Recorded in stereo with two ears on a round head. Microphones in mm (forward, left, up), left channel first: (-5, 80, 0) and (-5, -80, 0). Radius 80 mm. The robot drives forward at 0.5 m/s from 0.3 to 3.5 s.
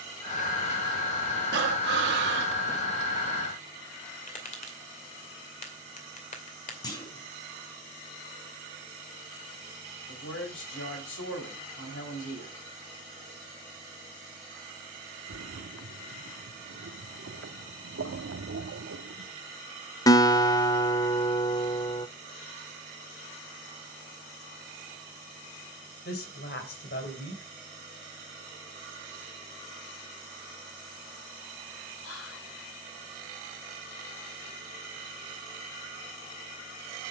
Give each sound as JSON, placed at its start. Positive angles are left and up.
{"t": 1.5, "sound": "breathing", "side_deg": -70, "distance_m": 2.0}
{"t": 4.3, "sound": "tapping", "side_deg": 45, "distance_m": 2.5}
{"t": 6.8, "sound": "a clunk", "side_deg": 25, "distance_m": 3.0}
{"t": 10.1, "sound": "a man speaking", "side_deg": 85, "distance_m": 6.5}
{"t": 15.3, "sound": "a splash", "side_deg": -85, "distance_m": 1.2}
{"t": 20.1, "sound": "a guitar", "side_deg": 20, "distance_m": 0.7}
{"t": 26.1, "sound": "a woman speaking", "side_deg": 60, "distance_m": 3.5}
{"t": 32.0, "sound": "whispering", "side_deg": 80, "distance_m": 3.0}